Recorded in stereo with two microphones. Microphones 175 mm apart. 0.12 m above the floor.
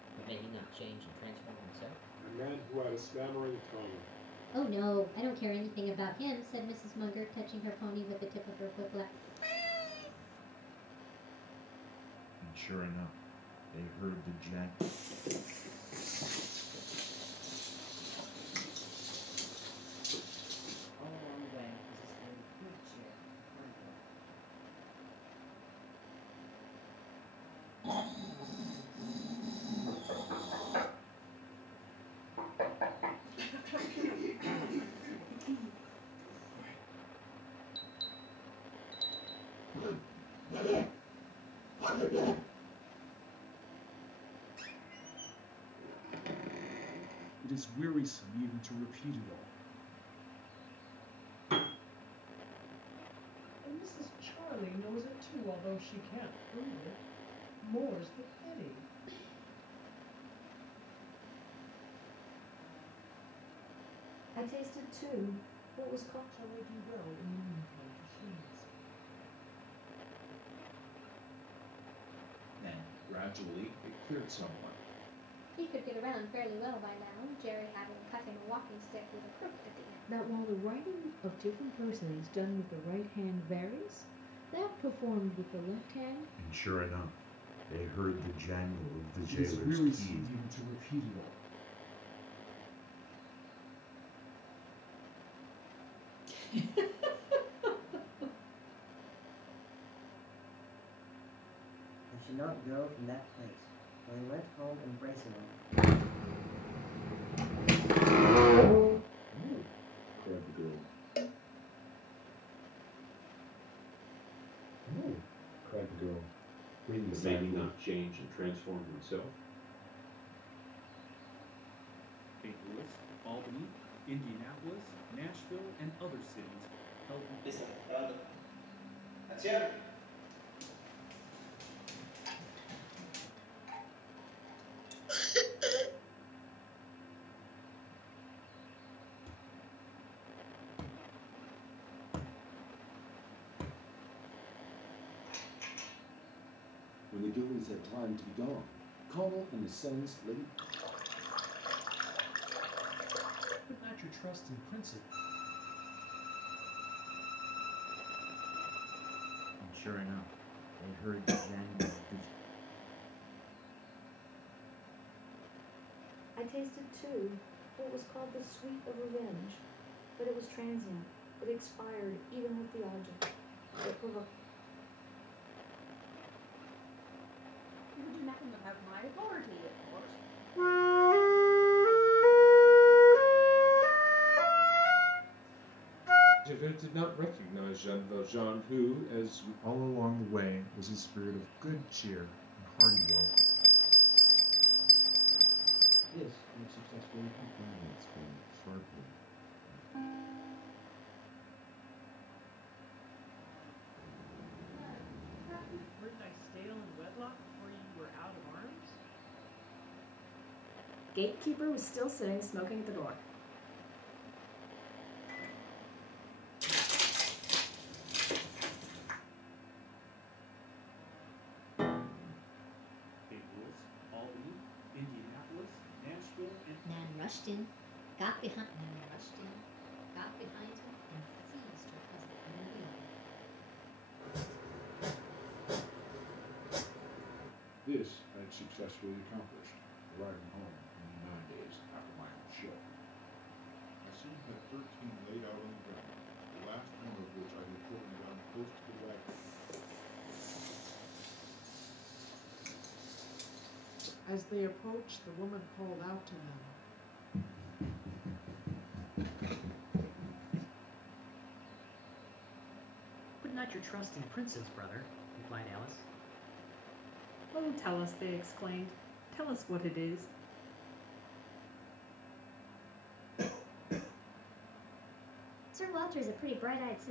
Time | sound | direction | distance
0.2 | a man speaking | 30° left (ahead or behind) | 2.5 m
2.2 | a man speaking | 65° right (ahead or behind) | 5 m
4.5 | a woman speaking | 25° left (ahead or behind) | 1.6 m
9.1 | a cat meowing | 35° left (ahead or behind) | 0.5 m
12.4 | a man speaking | 35° left (ahead or behind) | 1.6 m
14.8 | footsteps | 35° right (ahead or behind) | 1.6 m
20.9 | a man speaking | 45° right (ahead or behind) | 3 m
27.8 | snoring | 35° right (ahead or behind) | 1.0 m
29.9 | knocking | 60° right (ahead or behind) | 4 m
33.2 | throat clearing | 70° right (ahead or behind) | 2.5 m
37.8 | a bell | 25° left (ahead or behind) | 0.5 m
39.7 | a zipper | 45° left (ahead or behind) | 1.7 m
44.6 | a squeak | 55° right (ahead or behind) | 0.7 m
47.4 | a man speaking | 5° right (ahead or behind) | 1.3 m
51.5 | a piano | 40° right (ahead or behind) | 3.5 m
53.6 | a woman speaking | 25° left (ahead or behind) | 2.5 m
59.1 | whispering | 25° right (ahead or behind) | 1.2 m
64.3 | a woman speaking | 50° right (ahead or behind) | 3 m
66.3 | a woman speaking | 70° right (ahead or behind) | 5 m
72.6 | a man speaking | 75° right (ahead or behind) | 4.5 m
75.6 | a woman speaking | 60° right (ahead or behind) | 4 m
80.1 | a woman speaking | 50° right (ahead or behind) | 1.7 m
86.4 | a man speaking | 15° left (ahead or behind) | 1.6 m
89.3 | a man speaking | 55° right (ahead or behind) | 5.5 m
96.3 | a giggle | 40° right (ahead or behind) | 3.5 m
102.1 | a man speaking | 15° right (ahead or behind) | 1.8 m
105.7 | a door slam | 50° right (ahead or behind) | 1.4 m
109.3 | a man speaking | 70° right (ahead or behind) | 5 m
111.2 | a cowbell | 55° left (ahead or behind) | 0.6 m
114.9 | a man speaking | 50° right (ahead or behind) | 2.5 m
117.1 | a man speaking | 70° right (ahead or behind) | 4.5 m
122.4 | a man speaking | 5° left (ahead or behind) | 1.7 m
127.5 | running footsteps | 40° right (ahead or behind) | 0.9 m
132.2 | a chime | 65° right (ahead or behind) | 3.5 m
135.1 | a baby crying | 5° right (ahead or behind) | 0.6 m
139.3 | a thud | 35° right (ahead or behind) | 2.0 m
145.2 | a rattle | 15° left (ahead or behind) | 1.1 m
147.1 | a man speaking | 20° right (ahead or behind) | 2 m
150.6 | a running tap | 25° left (ahead or behind) | 1.0 m
153.7 | a man speaking | 30° left (ahead or behind) | 1.6 m
155.1 | a violin | 45° right (ahead or behind) | 4 m
159.6 | a man speaking | 15° right (ahead or behind) | 1.1 m
161.3 | a cough | 40° right (ahead or behind) | 1.6 m
166.4 | a woman speaking | 10° right (ahead or behind) | 2 m
173.2 | a clink | 25° right (ahead or behind) | 0.8 m
178.0 | a woman speaking | 25° right (ahead or behind) | 2 m
180.6 | a flute | 15° left (ahead or behind) | 0.7 m
186.4 | a man speaking | 25° right (ahead or behind) | 1.9 m
189.6 | a man speaking | 20° right (ahead or behind) | 1.1 m
192.8 | a bell | 30° left (ahead or behind) | 0.6 m
196.1 | a man speaking | 25° right (ahead or behind) | 1.5 m
197.6 | a man speaking | 25° right (ahead or behind) | 1.1 m
199.9 | a guitar | 15° right (ahead or behind) | 2 m
204.0 | a child speaking | 20° right (ahead or behind) | 2 m
206.0 | a woman speaking | 10° right (ahead or behind) | 1.8 m
211.2 | a woman speaking | 10° left (ahead or behind) | 1.3 m
215.3 | a microwave | 50° right (ahead or behind) | 5 m
216.6 | a crack | 45° right (ahead or behind) | 3.5 m
221.8 | a piano | centre (ahead or behind) | 0.5 m
223.3 | a man speaking | 60° right (ahead or behind) | 3.5 m
226.8 | a woman speaking | 45° right (ahead or behind) | 2.5 m
228.7 | a woman speaking | 60° right (ahead or behind) | 2.5 m
234.2 | chopping | 30° right (ahead or behind) | 2.5 m
237.8 | a man speaking | 30° right (ahead or behind) | 3 m
244.0 | a man speaking | 35° right (ahead or behind) | 2 m
249.3 | footsteps | 15° right (ahead or behind) | 2.5 m
254.2 | a woman speaking | 25° left (ahead or behind) | 1.1 m
257.3 | running footsteps | 60° right (ahead or behind) | 2 m
263.4 | a man speaking | 10° left (ahead or behind) | 1.3 m
267.5 | a woman speaking | 15° left (ahead or behind) | 1.7 m
273.4 | a cough | 55° right (ahead or behind) | 2.5 m
275.7 | a woman speaking | 20° right (ahead or behind) | 1.7 m